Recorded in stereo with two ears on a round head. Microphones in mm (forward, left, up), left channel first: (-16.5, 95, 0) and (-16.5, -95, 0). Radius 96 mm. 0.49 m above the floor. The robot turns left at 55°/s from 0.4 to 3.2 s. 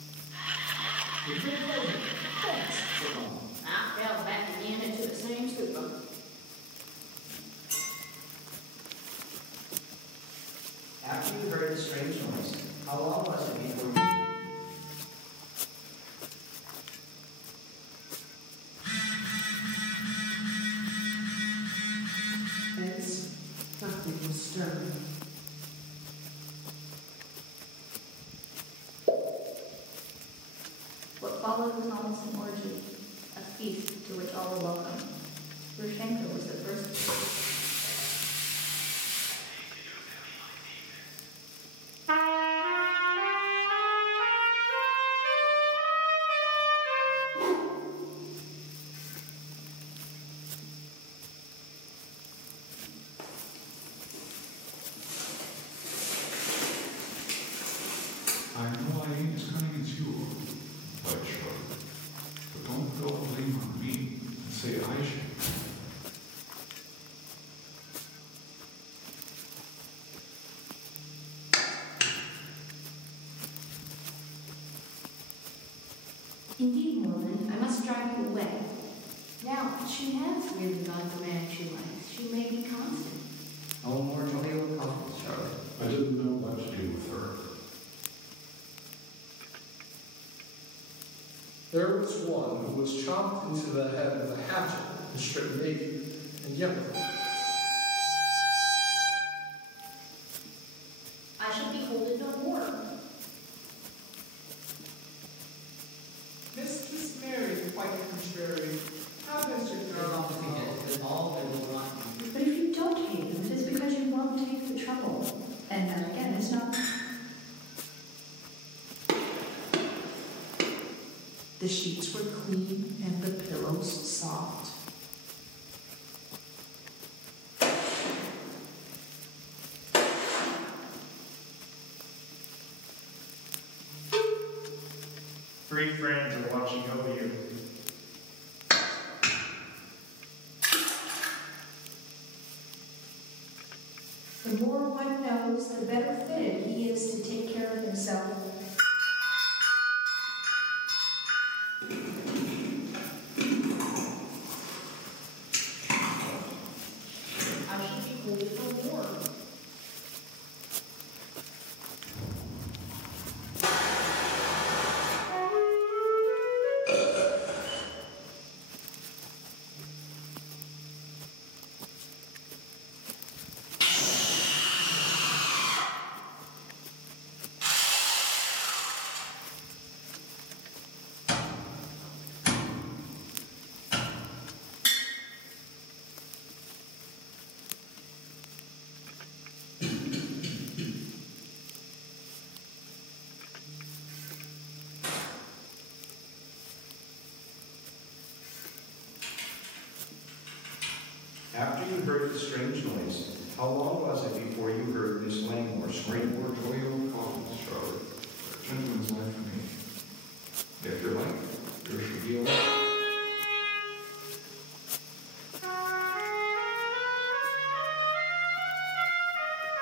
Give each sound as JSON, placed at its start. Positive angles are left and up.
{"t": 1.2, "sound": "a man speaking", "side_deg": -15, "distance_m": 0.7}
{"t": 3.6, "sound": "a woman speaking", "side_deg": 0, "distance_m": 0.9}
{"t": 7.7, "sound": "a clink", "side_deg": 15, "distance_m": 1.9}
{"t": 11.0, "sound": "a man speaking", "side_deg": -20, "distance_m": 1.5}
{"t": 14.0, "sound": "a guitar", "side_deg": 65, "distance_m": 0.5}
{"t": 18.8, "sound": "a phone buzzing", "side_deg": 30, "distance_m": 1.3}
{"t": 22.8, "sound": "a woman speaking", "side_deg": -25, "distance_m": 0.8}
{"t": 29.1, "sound": "a pop", "side_deg": -35, "distance_m": 1.0}
{"t": 31.2, "sound": "a woman speaking", "side_deg": 5, "distance_m": 0.8}
{"t": 36.9, "sound": "frying", "side_deg": 25, "distance_m": 1.3}
{"t": 39.4, "sound": "whispering", "side_deg": 40, "distance_m": 1.8}
{"t": 42.1, "sound": "a trumpet", "side_deg": -35, "distance_m": 0.7}
{"t": 47.4, "sound": "a whoosh", "side_deg": -35, "distance_m": 0.6}
{"t": 53.2, "sound": "footsteps", "side_deg": 30, "distance_m": 0.7}
{"t": 58.5, "sound": "a man speaking", "side_deg": 30, "distance_m": 1.1}
{"t": 65.4, "sound": "tearing paper", "side_deg": 10, "distance_m": 1.4}
{"t": 71.5, "sound": "a clap", "side_deg": 50, "distance_m": 0.7}
{"t": 76.6, "sound": "a woman speaking", "side_deg": 0, "distance_m": 1.1}
{"t": 79.4, "sound": "a woman speaking", "side_deg": -5, "distance_m": 0.8}
{"t": 83.8, "sound": "a man speaking", "side_deg": 20, "distance_m": 0.7}
{"t": 85.8, "sound": "a man speaking", "side_deg": 25, "distance_m": 1.6}
{"t": 91.7, "sound": "a man speaking", "side_deg": 20, "distance_m": 1.1}
{"t": 96.9, "sound": "a violin", "side_deg": -55, "distance_m": 0.9}
{"t": 101.4, "sound": "a woman speaking", "side_deg": -35, "distance_m": 0.9}
{"t": 106.5, "sound": "a woman speaking", "side_deg": 0, "distance_m": 1.5}
{"t": 109.9, "sound": "a man speaking", "side_deg": 40, "distance_m": 2.0}
{"t": 112.3, "sound": "a woman speaking", "side_deg": 30, "distance_m": 1.2}
{"t": 116.7, "sound": "a clink", "side_deg": 35, "distance_m": 1.1}
{"t": 119.1, "sound": "a gunshot", "side_deg": -50, "distance_m": 0.5}
{"t": 121.6, "sound": "a woman speaking", "side_deg": 0, "distance_m": 0.7}
{"t": 127.6, "sound": "a gunshot", "side_deg": 30, "distance_m": 0.6}
{"t": 134.1, "sound": "a cowbell", "side_deg": 5, "distance_m": 1.4}
{"t": 135.7, "sound": "a man speaking", "side_deg": 30, "distance_m": 1.4}
{"t": 138.7, "sound": "a clap", "side_deg": 10, "distance_m": 1.1}
{"t": 140.6, "sound": "a splash", "side_deg": -5, "distance_m": 0.8}
{"t": 144.4, "sound": "a woman speaking", "side_deg": -5, "distance_m": 1.9}
{"t": 148.8, "sound": "a doorbell", "side_deg": -20, "distance_m": 1.1}
{"t": 151.8, "sound": "chewing", "side_deg": 35, "distance_m": 1.4}
{"t": 157.7, "sound": "a woman speaking", "side_deg": 0, "distance_m": 1.1}
{"t": 162.0, "sound": "a rattle", "side_deg": 40, "distance_m": 1.7}
{"t": 163.6, "sound": "crushing", "side_deg": 30, "distance_m": 0.6}
{"t": 165.3, "sound": "a flute", "side_deg": 0, "distance_m": 1.3}
{"t": 166.9, "sound": "a bird", "side_deg": 45, "distance_m": 0.7}
{"t": 173.8, "sound": "a scream", "side_deg": 20, "distance_m": 0.7}
{"t": 177.6, "sound": "sawing", "side_deg": -50, "distance_m": 0.9}
{"t": 181.3, "sound": "an alarm clock", "side_deg": 50, "distance_m": 1.4}
{"t": 184.8, "sound": "tapping", "side_deg": 10, "distance_m": 1.8}
{"t": 189.8, "sound": "a cough", "side_deg": 35, "distance_m": 2.0}
{"t": 195.0, "sound": "crushing", "side_deg": -40, "distance_m": 1.0}
{"t": 199.2, "sound": "typing on a keyboard", "side_deg": 35, "distance_m": 1.6}
{"t": 201.5, "sound": "a man speaking", "side_deg": 40, "distance_m": 1.0}
{"t": 206.0, "sound": "a man speaking", "side_deg": -10, "distance_m": 0.9}
{"t": 212.4, "sound": "a violin", "side_deg": 5, "distance_m": 1.9}
{"t": 215.6, "sound": "a trumpet", "side_deg": -50, "distance_m": 0.7}